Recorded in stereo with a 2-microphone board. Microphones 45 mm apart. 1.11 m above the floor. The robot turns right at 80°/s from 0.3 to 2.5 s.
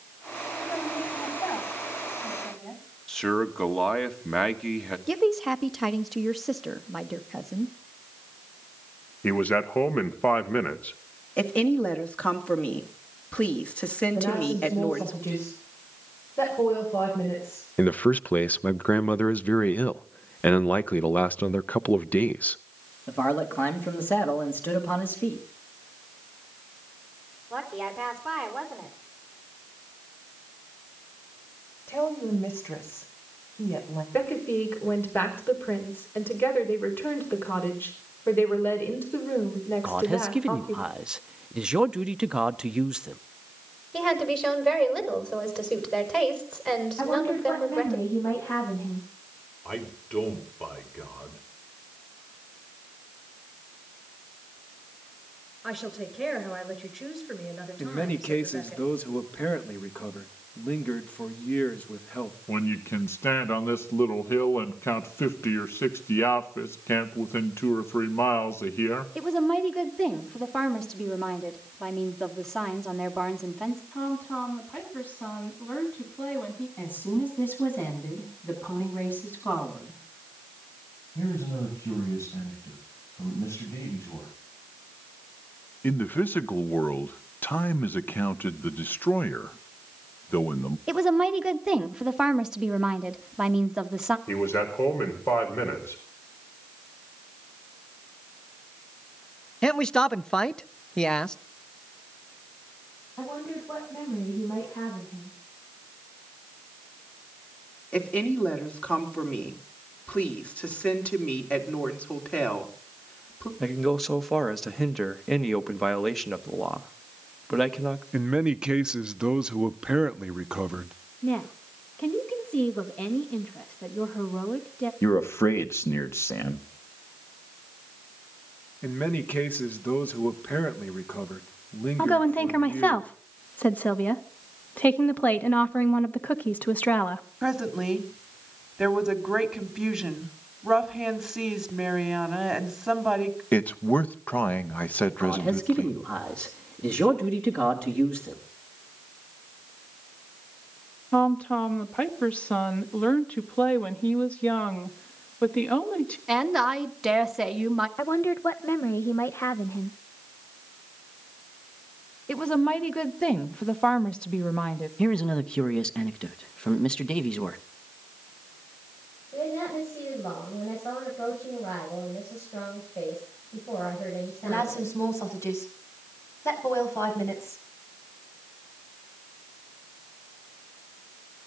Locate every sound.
0.6 s a woman speaking: 10° left, 9.5 m; by 2.8 s 165° left, 9.5 m
3.1 s a man speaking: 10° left (ahead or behind), 1.4 m
5.1 s a woman speaking: centre (ahead or behind), 1.1 m
9.2 s a man speaking: 35° left (ahead or behind), 1.1 m
11.4 s a woman speaking: 30° left (ahead or behind), 1.7 m
14.2 s a woman speaking: 65° left (ahead or behind), 5 m
17.8 s a man speaking: 35° left (ahead or behind), 0.5 m
23.1 s a man speaking: 45° left (ahead or behind), 2.5 m
27.5 s a woman speaking: 15° left (ahead or behind), 3 m
31.9 s a woman speaking: 60° left (ahead or behind), 5 m
34.1 s a woman speaking: 50° left (ahead or behind), 4.5 m
39.8 s a man speaking: 20° right (ahead or behind), 0.6 m
43.9 s a woman speaking: 15° left (ahead or behind), 5.5 m
47.0 s a woman speaking: 60° left (ahead or behind), 8 m
49.6 s a man speaking: 25° left (ahead or behind), 4.5 m
55.6 s a woman speaking: centre (ahead or behind), 6 m
57.8 s a man speaking: 35° left (ahead or behind), 1.7 m
62.5 s a man speaking: 65° left (ahead or behind), 1.5 m
69.2 s a woman speaking: 10° left (ahead or behind), 2.5 m
73.9 s a woman speaking: 35° left (ahead or behind), 8 m
76.8 s a woman speaking: 50° left (ahead or behind), 9.5 m
81.2 s a man speaking: 85° left, 7 m
85.8 s a man speaking: 40° left (ahead or behind), 0.8 m
90.9 s a woman speaking: 15° right (ahead or behind), 1.1 m
94.3 s a man speaking: 65° left (ahead or behind), 4.5 m
99.6 s a man speaking: 15° left (ahead or behind), 0.6 m
103.2 s a woman speaking: 60° left (ahead or behind), 7 m
107.9 s a woman speaking: 30° left (ahead or behind), 3 m
113.6 s a man speaking: 5° left (ahead or behind), 1.0 m
118.1 s a man speaking: 20° right (ahead or behind), 0.6 m
121.2 s a woman speaking: 25° left (ahead or behind), 1.9 m
125.0 s a man speaking: 70° left (ahead or behind), 1.3 m
128.8 s a man speaking: 40° left (ahead or behind), 1.4 m
132.0 s a woman speaking: 35° left (ahead or behind), 1.0 m
137.4 s a woman speaking: 5° right (ahead or behind), 2.5 m
143.5 s a man speaking: 35° left (ahead or behind), 0.9 m
145.2 s a man speaking: 20° left (ahead or behind), 2.5 m
151.1 s a woman speaking: 30° left (ahead or behind), 1.4 m
156.3 s a woman speaking: 10° right (ahead or behind), 1.2 m
158.0 s a woman speaking: 65° left (ahead or behind), 1.0 m
162.3 s a woman speaking: 20° left (ahead or behind), 1.2 m
165.0 s a man speaking: 20° left (ahead or behind), 0.9 m
169.3 s a woman speaking: 85° left, 7 m
174.4 s a woman speaking: 80° left, 5.5 m